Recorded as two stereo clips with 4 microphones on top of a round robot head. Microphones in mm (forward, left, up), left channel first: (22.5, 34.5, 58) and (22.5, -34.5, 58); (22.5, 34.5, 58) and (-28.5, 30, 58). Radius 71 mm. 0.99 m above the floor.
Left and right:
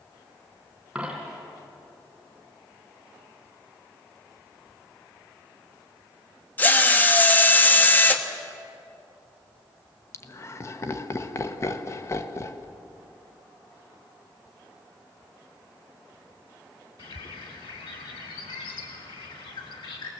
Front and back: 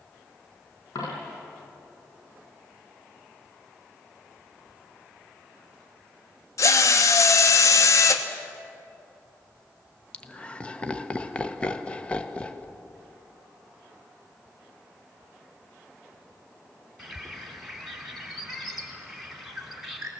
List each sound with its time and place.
0.9 s a dropped coin: 15° right, 5 m
6.6 s a drill: 25° left, 1.4 m
10.1 s laughter: 65° left, 1.1 m
17.0 s a bird: 95° left, 2.5 m